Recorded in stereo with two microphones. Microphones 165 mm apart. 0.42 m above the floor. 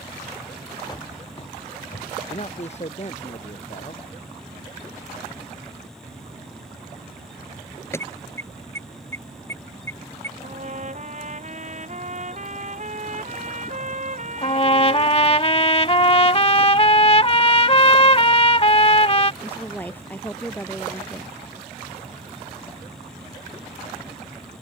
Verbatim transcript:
Do not be so gentle with yourself. This is life. I hope your brother will enjoy it.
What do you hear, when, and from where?
0.9 s running footsteps: 25° left (ahead or behind); by 2.1 s 45° left (ahead or behind)
2.3 s a man speaking: 40° left (ahead or behind)
7.9 s an alarm: 15° left (ahead or behind)
10.4 s a trumpet: 45° right (ahead or behind)
14.4 s a trumpet: 35° left (ahead or behind)
19.4 s a woman speaking: 10° left (ahead or behind)